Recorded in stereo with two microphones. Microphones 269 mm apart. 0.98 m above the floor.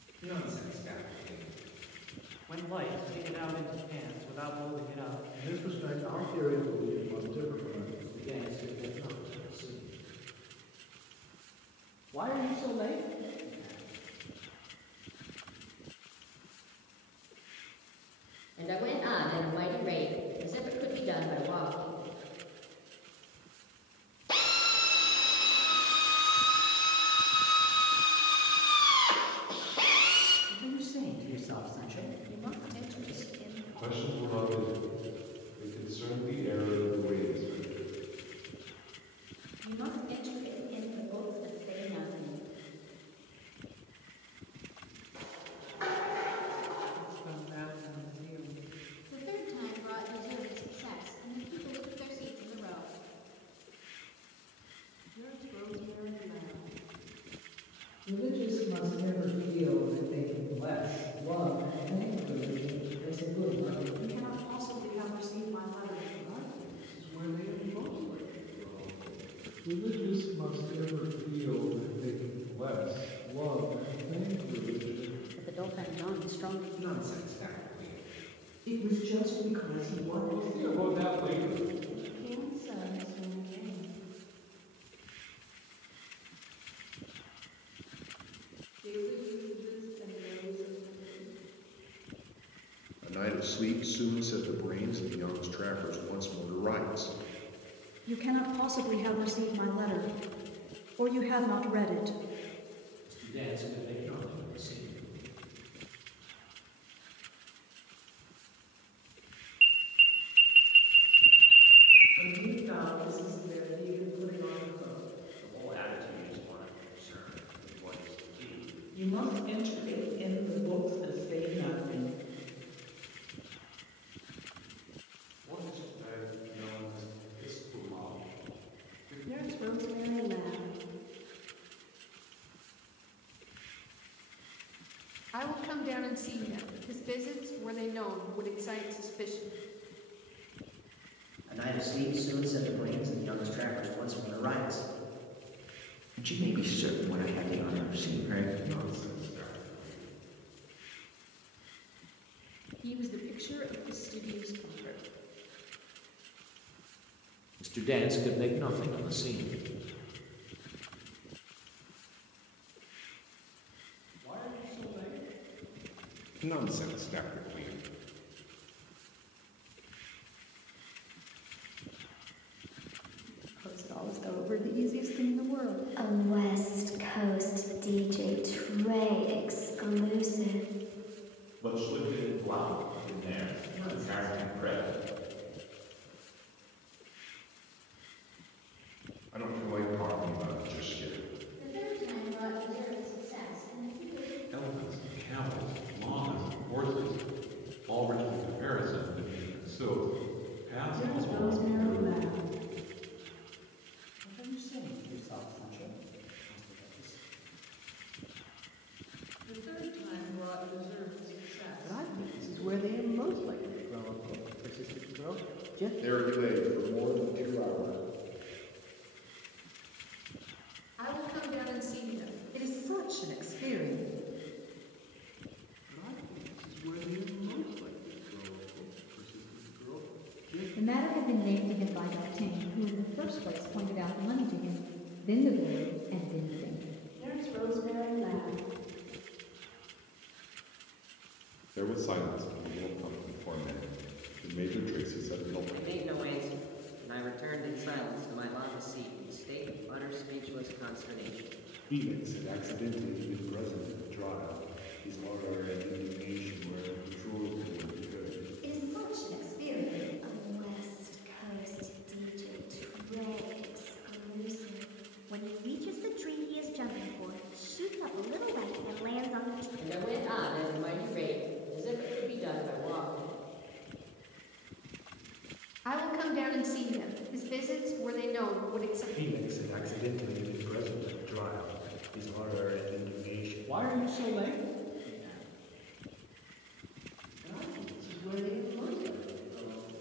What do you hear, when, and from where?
0.2 s a man speaking: 40° right (ahead or behind), 2.5 m
2.5 s a man speaking: 5° left (ahead or behind), 1.2 m
5.4 s a man speaking: 5° right (ahead or behind), 1.5 m
8.0 s a man speaking: 10° left (ahead or behind), 2 m
12.1 s a man speaking: 10° left (ahead or behind), 0.9 m
18.6 s a woman speaking: 45° left (ahead or behind), 0.8 m
24.3 s a drill: 15° left (ahead or behind), 0.8 m
30.5 s a man speaking: 55° left (ahead or behind), 1.2 m
32.3 s a woman speaking: centre (ahead or behind), 1.3 m
33.7 s a man speaking: 5° left (ahead or behind), 2.0 m
39.6 s a woman speaking: 70° right (ahead or behind), 1.3 m
45.1 s a rattle: 10° right (ahead or behind), 1.7 m
47.0 s a woman speaking: 65° left (ahead or behind), 0.9 m
49.1 s a woman speaking: 65° left (ahead or behind), 0.6 m
55.1 s a woman speaking: 65° left (ahead or behind), 0.9 m
58.1 s a man speaking: 20° left (ahead or behind), 1.7 m
63.9 s a woman speaking: 70° right (ahead or behind), 1.7 m
66.2 s a man speaking: 15° right (ahead or behind), 1.1 m
69.6 s a man speaking: 20° right (ahead or behind), 0.9 m
75.4 s a woman speaking: 5° left (ahead or behind), 0.6 m
76.8 s a man speaking: 20° left (ahead or behind), 1.7 m
78.7 s a woman speaking: 50° right (ahead or behind), 1.3 m
80.3 s a man speaking: 50° right (ahead or behind), 1.5 m
81.9 s a woman speaking: 10° right (ahead or behind), 1.3 m
88.8 s a woman speaking: 55° right (ahead or behind), 1.4 m
93.0 s a man speaking: 40° left (ahead or behind), 0.6 m
98.1 s a woman speaking: 35° right (ahead or behind), 0.5 m
103.1 s a man speaking: 40° right (ahead or behind), 2.5 m
109.6 s an alarm: 70° right (ahead or behind), 0.6 m
112.2 s a woman speaking: 40° right (ahead or behind), 2.5 m
115.4 s a man speaking: 70° right (ahead or behind), 1.3 m
118.9 s a woman speaking: 25° left (ahead or behind), 1.4 m
125.5 s a man speaking: 25° right (ahead or behind), 1.9 m
129.3 s a woman speaking: 35° right (ahead or behind), 0.8 m
135.3 s a woman speaking: 5° left (ahead or behind), 0.6 m
141.5 s a man speaking: 65° right (ahead or behind), 1.6 m
146.2 s a man speaking: 60° right (ahead or behind), 0.9 m
148.6 s a man speaking: 65° right (ahead or behind), 1.3 m
152.8 s a woman speaking: 35° left (ahead or behind), 0.6 m
157.6 s a man speaking: centre (ahead or behind), 0.7 m
164.2 s a man speaking: 30° left (ahead or behind), 1.6 m
166.4 s a man speaking: 30° left (ahead or behind), 0.6 m
173.3 s a woman speaking: 10° left (ahead or behind), 0.8 m
176.0 s a woman speaking: 10° left (ahead or behind), 0.9 m
181.6 s a man speaking: 55° right (ahead or behind), 1.3 m
183.7 s a man speaking: 70° right (ahead or behind), 2.5 m
189.3 s a man speaking: centre (ahead or behind), 1.4 m
191.6 s a woman speaking: 40° right (ahead or behind), 2.5 m
194.5 s a man speaking: 45° right (ahead or behind), 1.3 m
201.0 s a woman speaking: 45° left (ahead or behind), 1.5 m
204.2 s a man speaking: 25° left (ahead or behind), 1.3 m
209.5 s a woman speaking: 55° left (ahead or behind), 1.2 m
211.8 s a man speaking: 10° right (ahead or behind), 0.5 m
216.0 s a man speaking: 35° left (ahead or behind), 0.8 m
221.0 s a woman speaking: 50° left (ahead or behind), 0.9 m
222.5 s a woman speaking: 45° right (ahead or behind), 0.8 m
225.9 s a man speaking: 75° left (ahead or behind), 0.6 m
230.8 s a woman speaking: 35° left (ahead or behind), 0.5 m
237.2 s a woman speaking: 5° right (ahead or behind), 2 m
241.8 s a man speaking: 25° left (ahead or behind), 0.6 m
245.7 s a man speaking: 50° right (ahead or behind), 0.8 m
251.9 s a man speaking: 25° left (ahead or behind), 0.8 m
258.6 s a woman speaking: 70° right (ahead or behind), 1.9 m
260.2 s a woman speaking: 70° right (ahead or behind), 0.9 m
265.3 s a woman speaking: 45° right (ahead or behind), 0.5 m
269.8 s a woman speaking: 5° left (ahead or behind), 1.5 m
275.9 s a woman speaking: 5° left (ahead or behind), 0.8 m
279.2 s a man speaking: 65° left (ahead or behind), 0.8 m
283.7 s a man speaking: 20° right (ahead or behind), 0.8 m
287.4 s a man speaking: 20° right (ahead or behind), 2.5 m